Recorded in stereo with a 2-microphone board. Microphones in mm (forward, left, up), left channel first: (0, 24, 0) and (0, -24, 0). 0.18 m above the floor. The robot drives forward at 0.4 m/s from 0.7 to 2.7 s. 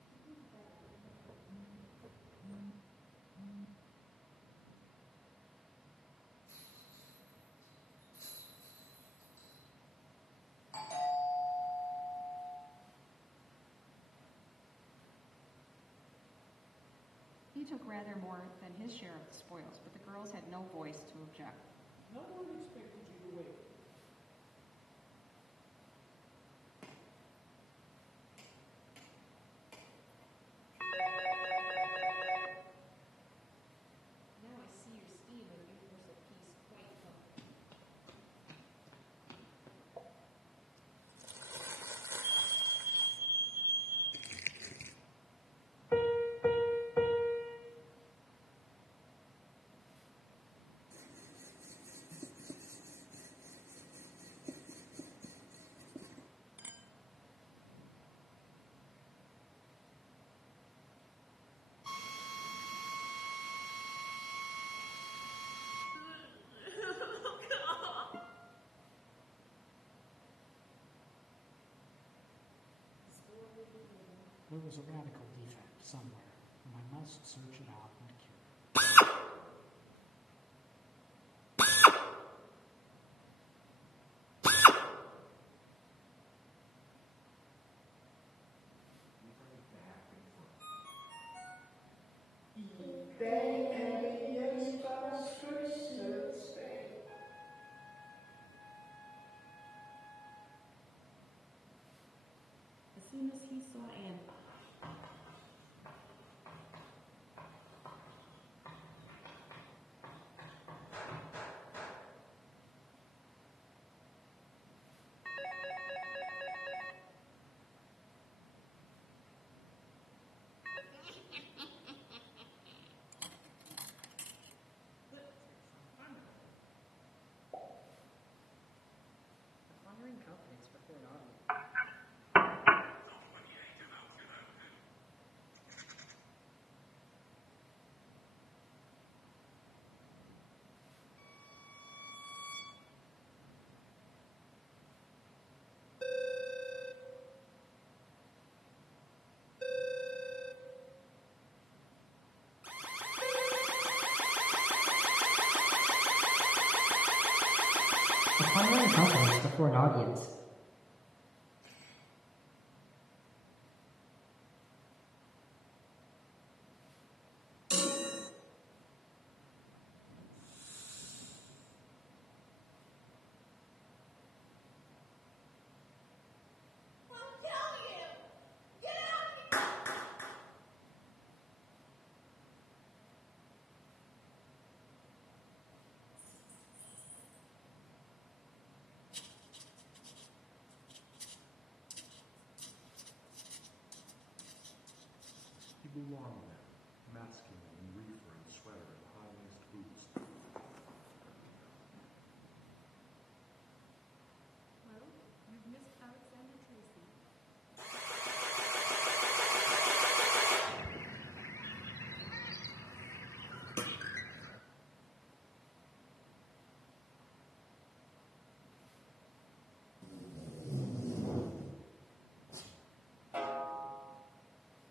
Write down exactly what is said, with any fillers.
He took rather more than his share of the spoils, but the girls had no voice to object. No one expected you to wait. Now I see your scheme of universal peace quite There was a radical defect somewhere, and I must search it out and cure it. As soon as he saw Anne, confidence before an audience. Acquiring confidence before an audience. Belong there, masculine in reefer and sweater and high-laced boots. Well, you've missed Alexander Tracy.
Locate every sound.
0.1 s a woman speaking: 75° left (ahead or behind), 8 m
1.5 s a phone buzzing: 10° right (ahead or behind), 1.7 m
6.5 s a rattle: 85° left, 6 m
10.7 s a doorbell: 80° left, 8.5 m
17.6 s a woman speaking: 25° right (ahead or behind), 1.3 m
22.1 s a man speaking: 5° right (ahead or behind), 6 m
26.8 s chopping: centre (ahead or behind), 5.5 m
30.8 s a phone ringing: 30° left (ahead or behind), 1.0 m
34.4 s a woman speaking: centre (ahead or behind), 4.5 m
37.4 s running footsteps: 30° left (ahead or behind), 3.5 m; by 39.8 s 85° left, 3.5 m
40.0 s crumpling: 55° right (ahead or behind), 1.1 m
42.2 s a fire alarm: 65° left (ahead or behind), 5.5 m
44.1 s crumpling: 55° left (ahead or behind), 0.7 m
45.9 s a piano: 45° left (ahead or behind), 1.7 m
50.9 s scissors: 70° right (ahead or behind), 0.9 m
56.6 s a clink: 40° right (ahead or behind), 0.9 m
61.9 s a drill: 5° right (ahead or behind), 4.5 m
66.0 s crying: 45° left (ahead or behind), 1.6 m
68.1 s a guitar: 5° right (ahead or behind), 0.6 m
73.1 s a woman speaking: 60° left (ahead or behind), 3.5 m
74.5 s a man speaking: 20° left (ahead or behind), 1.6 m
78.8 s a drill: 45° left (ahead or behind), 0.7 m
89.2 s a man speaking: 20° left (ahead or behind), 8 m
90.6 s a ringtone: 55° left (ahead or behind), 4 m
92.6 s singing: 35° left (ahead or behind), 6 m
97.1 s a trumpet: 55° left (ahead or behind), 4.5 m
103.0 s a woman speaking: 40° right (ahead or behind), 3.5 m
104.3 s writing: 85° left, 5.5 m
110.9 s a gunshot: 45° left (ahead or behind), 5.5 m
115.2 s a phone ringing: 10° left (ahead or behind), 0.7 m
120.9 s laughter: 20° right (ahead or behind), 1.8 m
123.1 s a dropped coin: 35° right (ahead or behind), 0.5 m
125.1 s a woman speaking: 70° left (ahead or behind), 3 m
127.5 s a pop: 55° left (ahead or behind), 3.5 m
129.7 s a man speaking: 20° left (ahead or behind), 2.5 m
131.5 s hammering: 35° right (ahead or behind), 0.6 m
133.0 s whispering: 55° left (ahead or behind), 2.5 m
135.6 s a rattle: 50° right (ahead or behind), 1.3 m
141.2 s a violin: 35° left (ahead or behind), 0.8 m
146.0 s a phone ringing: 15° left (ahead or behind), 1.1 m
152.6 s an alarm: 30° right (ahead or behind), 1.2 m
158.4 s a man speaking: 30° left (ahead or behind), 1.6 m
161.6 s cutlery clinking: 75° left (ahead or behind), 4.5 m
167.7 s a chime: 20° right (ahead or behind), 1.2 m
170.3 s a hiss: 60° left (ahead or behind), 10 m
177.1 s a shout: 60° left (ahead or behind), 5 m
179.5 s a clap: 55° left (ahead or behind), 2.5 m
186.2 s keys jangling: 55° left (ahead or behind), 9.5 m
189.1 s writing: 15° left (ahead or behind), 1.0 m
195.8 s a man speaking: 30° left (ahead or behind), 2.5 m
200.2 s running footsteps: 65° left (ahead or behind), 0.7 m; by 202.1 s 30° right (ahead or behind), 1.7 m
204.8 s a woman speaking: 5° right (ahead or behind), 1.8 m
207.8 s an alarm: 70° left (ahead or behind), 5.5 m
210.7 s a bird: 80° left, 0.7 m
213.8 s a snare drum: 65° left (ahead or behind), 1.3 m
220.0 s tape being pulled: 80° left, 2 m
223.3 s a snare drum: 25° right (ahead or behind), 5.5 m